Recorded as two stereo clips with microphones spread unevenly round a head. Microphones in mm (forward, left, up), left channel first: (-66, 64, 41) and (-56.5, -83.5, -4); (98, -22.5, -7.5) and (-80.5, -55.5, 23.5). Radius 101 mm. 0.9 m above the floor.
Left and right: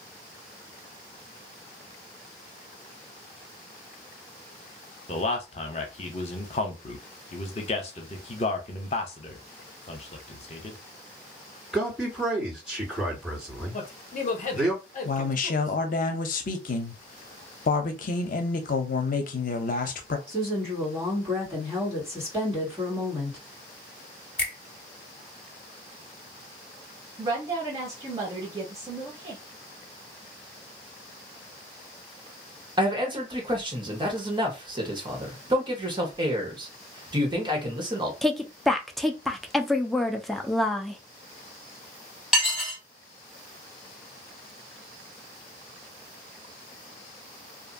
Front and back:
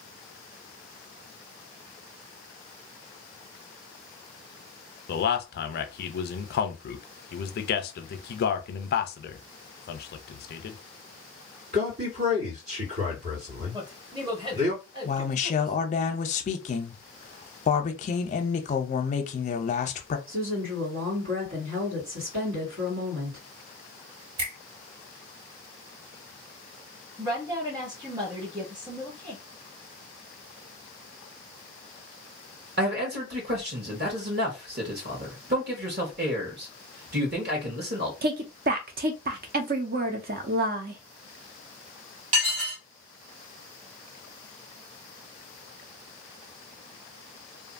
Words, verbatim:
The last time Rakid was in Konkrook, he was the guest of the Kigarkan ambassador, von Schlichten stated. God be praised, she cried presently. While Michel Ardan was speaking, Barbicane and Nickel were making their last breath. Susan drew a long breath and held it suspended for a moment. Run down and ask your mother to give us some little cake. I have answered three questions, and that is enough, said his father. Don't give yourself airs. Do you think I can listen all- Take it back. Take back every word of that lie.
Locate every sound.
5.1 s a man speaking: 30° left, 0.6 m
11.7 s a man speaking: 165° right, 2 m
13.7 s a man speaking: 120° left, 1.0 m
15.1 s a woman speaking: 50° left, 0.5 m
20.3 s a woman speaking: 170° right, 1.8 m
24.4 s a finger snap: straight behind, 2 m
27.2 s a woman speaking: 100° right, 1.0 m
32.8 s a man speaking: 135° right, 1.2 m
38.2 s a woman speaking: 155° right, 0.5 m
42.3 s dishes clattering: 175° right, 2.5 m